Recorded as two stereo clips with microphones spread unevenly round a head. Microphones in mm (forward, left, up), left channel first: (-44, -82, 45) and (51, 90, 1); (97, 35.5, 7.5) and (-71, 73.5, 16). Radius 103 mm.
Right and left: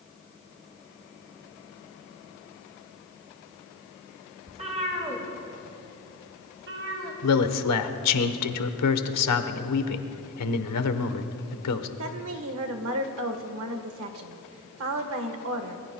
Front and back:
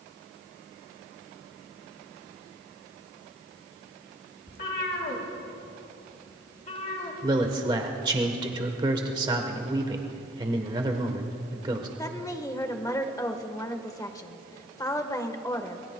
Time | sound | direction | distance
4.5 | a cat meowing | 5° right | 2 m
7.2 | a man speaking | 120° right | 1.0 m
12.0 | a woman speaking | 60° left | 1.3 m